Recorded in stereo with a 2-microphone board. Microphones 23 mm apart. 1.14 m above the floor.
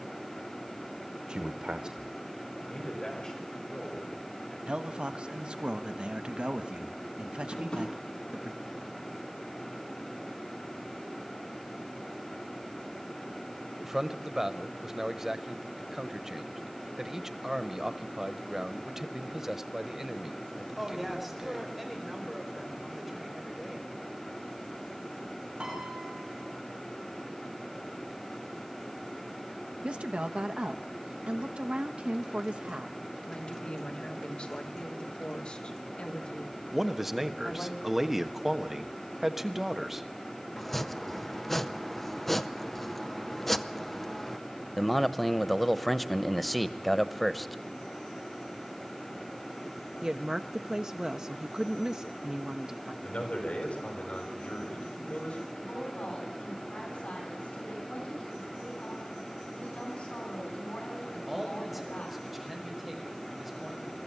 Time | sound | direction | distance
1.3 | a man speaking | 50° right (ahead or behind) | 1.1 m
2.6 | a man speaking | 35° left (ahead or behind) | 6.5 m
4.7 | a man speaking | 55° right (ahead or behind) | 1.4 m
7.5 | tapping | 60° left (ahead or behind) | 8.5 m
13.8 | a man speaking | 20° right (ahead or behind) | 1.0 m
20.8 | a woman speaking | 5° right (ahead or behind) | 5.5 m
25.6 | a piano | 50° right (ahead or behind) | 7.5 m
29.8 | a woman speaking | 70° right (ahead or behind) | 1.1 m
33.2 | a woman speaking | 60° left (ahead or behind) | 2.5 m
36.7 | a man speaking | 10° right (ahead or behind) | 1.2 m
40.6 | chopping | 15° left (ahead or behind) | 0.6 m
44.8 | a man speaking | centre (ahead or behind) | 0.9 m
50.0 | a woman speaking | 35° right (ahead or behind) | 0.6 m
53.0 | a man speaking | 85° left | 5.5 m
55.5 | a woman speaking | 80° left | 9.5 m
61.3 | a man speaking | 5° right (ahead or behind) | 5.5 m